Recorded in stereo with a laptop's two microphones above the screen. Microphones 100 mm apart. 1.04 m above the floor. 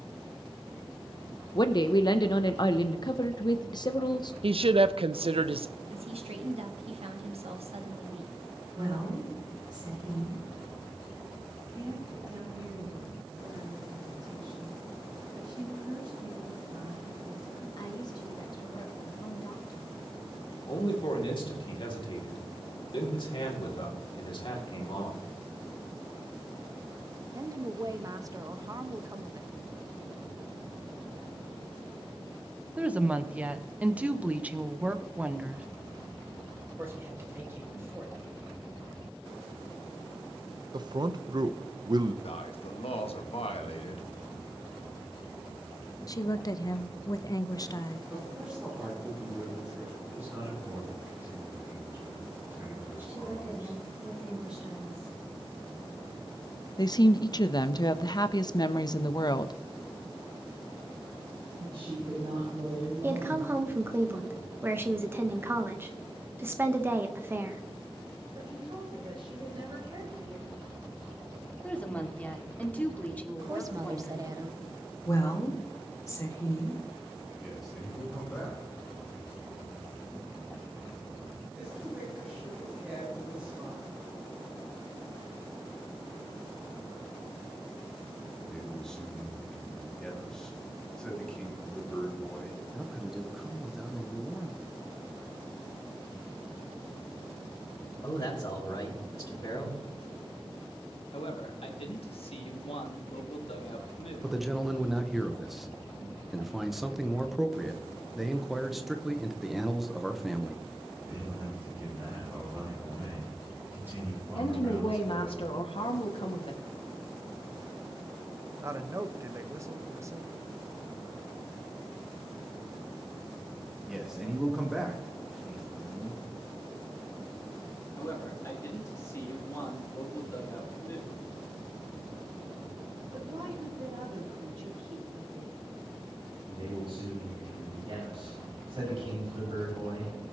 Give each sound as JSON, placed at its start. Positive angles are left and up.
{"t": 1.6, "sound": "a woman speaking", "side_deg": 45, "distance_m": 0.5}
{"t": 4.4, "sound": "a woman speaking", "side_deg": -70, "distance_m": 0.5}
{"t": 5.9, "sound": "a woman speaking", "side_deg": -80, "distance_m": 1.4}
{"t": 8.7, "sound": "a woman speaking", "side_deg": -45, "distance_m": 6.0}
{"t": 11.7, "sound": "a woman speaking", "side_deg": -50, "distance_m": 6.5}
{"t": 17.8, "sound": "a woman speaking", "side_deg": 45, "distance_m": 1.4}
{"t": 20.7, "sound": "a man speaking", "side_deg": 55, "distance_m": 2.5}
{"t": 27.3, "sound": "a woman speaking", "side_deg": -35, "distance_m": 1.1}
{"t": 32.8, "sound": "a woman speaking", "side_deg": -15, "distance_m": 0.9}
{"t": 36.8, "sound": "a man speaking", "side_deg": -25, "distance_m": 1.6}
{"t": 40.7, "sound": "a man speaking", "side_deg": -45, "distance_m": 0.7}
{"t": 42.2, "sound": "a man speaking", "side_deg": 75, "distance_m": 1.4}
{"t": 46.1, "sound": "a woman speaking", "side_deg": 35, "distance_m": 0.7}
{"t": 48.1, "sound": "a man speaking", "side_deg": -10, "distance_m": 5.5}
{"t": 50.1, "sound": "a man speaking", "side_deg": -20, "distance_m": 6.0}
{"t": 53.1, "sound": "a woman speaking", "side_deg": -10, "distance_m": 6.0}
{"t": 56.8, "sound": "a woman speaking", "side_deg": 40, "distance_m": 0.7}
{"t": 61.6, "sound": "a woman speaking", "side_deg": -30, "distance_m": 5.5}
{"t": 63.0, "sound": "a woman speaking", "side_deg": -20, "distance_m": 0.9}
{"t": 68.3, "sound": "a woman speaking", "side_deg": -50, "distance_m": 6.0}
{"t": 71.6, "sound": "a woman speaking", "side_deg": 15, "distance_m": 2.0}
{"t": 73.3, "sound": "a woman speaking", "side_deg": -35, "distance_m": 1.4}
{"t": 75.0, "sound": "a woman speaking", "side_deg": 30, "distance_m": 1.7}
{"t": 77.4, "sound": "a man speaking", "side_deg": 0, "distance_m": 5.5}
{"t": 81.5, "sound": "a woman speaking", "side_deg": -10, "distance_m": 4.5}
{"t": 88.4, "sound": "a man speaking", "side_deg": 5, "distance_m": 2.0}
{"t": 92.7, "sound": "a man speaking", "side_deg": -5, "distance_m": 0.8}
{"t": 98.0, "sound": "a man speaking", "side_deg": 35, "distance_m": 3.5}
{"t": 101.1, "sound": "a man speaking", "side_deg": 70, "distance_m": 2.0}
{"t": 104.2, "sound": "a man speaking", "side_deg": 0, "distance_m": 0.8}
{"t": 111.0, "sound": "a man speaking", "side_deg": -20, "distance_m": 6.0}
{"t": 114.3, "sound": "a woman speaking", "side_deg": 60, "distance_m": 1.8}
{"t": 118.6, "sound": "a man speaking", "side_deg": -30, "distance_m": 1.0}
{"t": 123.9, "sound": "a man speaking", "side_deg": -5, "distance_m": 1.0}
{"t": 128.0, "sound": "a man speaking", "side_deg": 30, "distance_m": 2.5}
{"t": 133.1, "sound": "a woman speaking", "side_deg": -65, "distance_m": 3.0}
{"t": 136.5, "sound": "a man speaking", "side_deg": -55, "distance_m": 5.0}